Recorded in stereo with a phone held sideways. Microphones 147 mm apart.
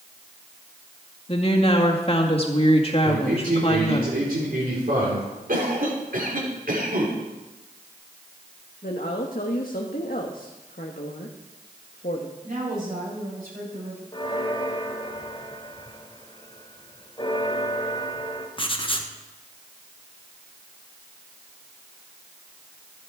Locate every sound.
1.3 s a woman speaking: 45° left (ahead or behind), 2 m
3.0 s a man speaking: 75° right (ahead or behind), 4 m
5.5 s a cough: 80° right, 4.5 m
8.8 s a woman speaking: 75° left (ahead or behind), 1.2 m
12.4 s a woman speaking: 70° right (ahead or behind), 8 m
14.1 s a bell: 35° left (ahead or behind), 2.5 m
18.6 s writing: 35° left (ahead or behind), 1.1 m